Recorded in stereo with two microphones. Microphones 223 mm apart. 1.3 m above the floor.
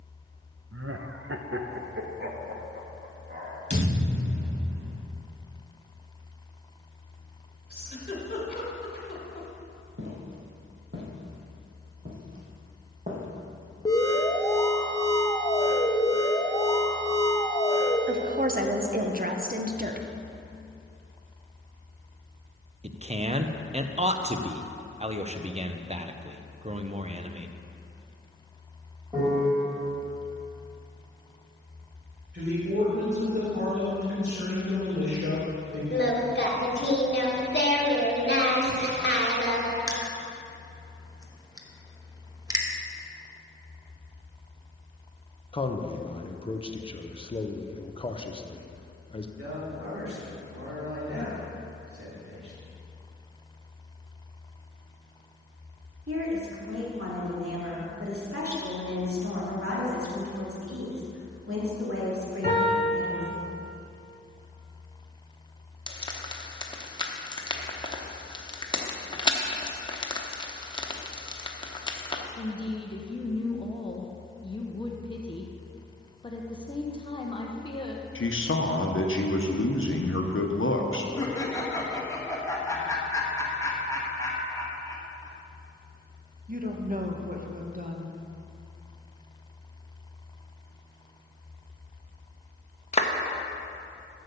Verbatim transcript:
Of course I was ill-dressed and dirty. It can and ought to be, Alyosha began emphatically, growing more animated. To the orphans of the Harlem concerning the militia, look at the team of very nice to have. Conway and I approached each other slowly and cautiously as young first, where I am, said the patient. Here is great fun in the neighbor, but especially when the storm rises from towards the east, winds the waves bring the Indeed, if you knew all, you would pity. But at the same time, I feared. She saw that she was losing her good looks. You don't know what you have done.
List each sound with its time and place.
0.7 s laughter: 70° right (ahead or behind), 0.6 m; by 3.6 s 40° right (ahead or behind), 1.7 m
3.7 s a thud: 35° right (ahead or behind), 3 m
7.7 s a giggle: 40° left (ahead or behind), 1.7 m
10.0 s footsteps: 60° right (ahead or behind), 2.5 m; by 13.3 s 35° right (ahead or behind), 3.5 m
13.8 s an alarm: 15° left (ahead or behind), 1.2 m
18.1 s a woman speaking: 40° right (ahead or behind), 0.7 m
22.8 s a man speaking: 30° right (ahead or behind), 0.6 m
29.1 s a piano: 20° right (ahead or behind), 3.5 m
32.3 s a man speaking: 50° right (ahead or behind), 4 m
35.9 s singing: 50° left (ahead or behind), 1.3 m
39.9 s crushing: 15° right (ahead or behind), 1.0 m
45.5 s a man speaking: 25° left (ahead or behind), 0.7 m
49.4 s a man speaking: 80° right, 3.5 m
56.1 s a woman speaking: 75° right (ahead or behind), 2.5 m
62.4 s a piano: 45° right (ahead or behind), 3.5 m
65.9 s frying: 20° left (ahead or behind), 0.8 m
72.4 s a woman speaking: 20° left (ahead or behind), 0.9 m
78.2 s a man speaking: 65° left (ahead or behind), 0.9 m
81.2 s laughter: 15° left (ahead or behind), 1.8 m
86.5 s a woman speaking: 40° right (ahead or behind), 1.0 m
92.9 s a clap: 30° left (ahead or behind), 0.8 m